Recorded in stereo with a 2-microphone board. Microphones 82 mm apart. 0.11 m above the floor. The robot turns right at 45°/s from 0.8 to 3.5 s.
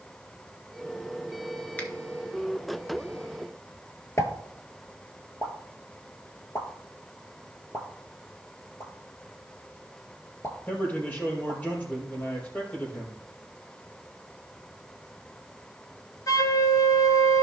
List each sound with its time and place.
1.8 s a finger snap: 20° left (ahead or behind), 1.5 m
4.2 s a pop: 35° left (ahead or behind), 1.2 m
10.7 s a man speaking: 20° left (ahead or behind), 4 m
16.3 s a flute: 50° left (ahead or behind), 0.8 m